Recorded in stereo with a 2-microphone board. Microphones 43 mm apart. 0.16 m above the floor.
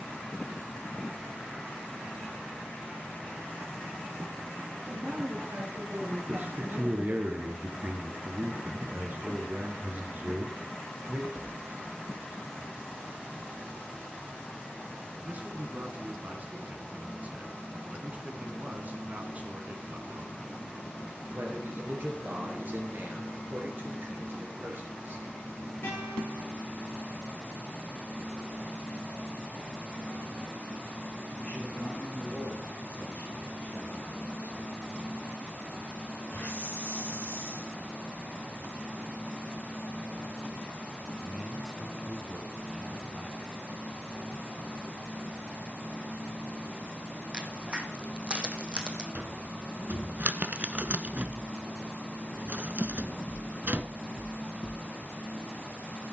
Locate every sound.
4.8 s a woman speaking: 60° right (ahead or behind), 4 m; by 7.3 s 35° right (ahead or behind), 4 m
6.3 s a man speaking: 40° right (ahead or behind), 2 m
11.3 s a thud: 10° right (ahead or behind), 2 m
15.2 s a man speaking: 35° right (ahead or behind), 1.7 m
21.3 s a man speaking: 50° right (ahead or behind), 3 m
25.8 s a guitar: 65° left (ahead or behind), 6.5 m
31.4 s a man speaking: 35° left (ahead or behind), 7 m
36.3 s a hiss: 40° left (ahead or behind), 7.5 m
41.2 s a man speaking: 10° right (ahead or behind), 1.3 m
47.3 s a crack: 20° right (ahead or behind), 1.3 m
49.1 s a cupboard door: 40° right (ahead or behind), 0.7 m
52.8 s knocking: 45° left (ahead or behind), 5.5 m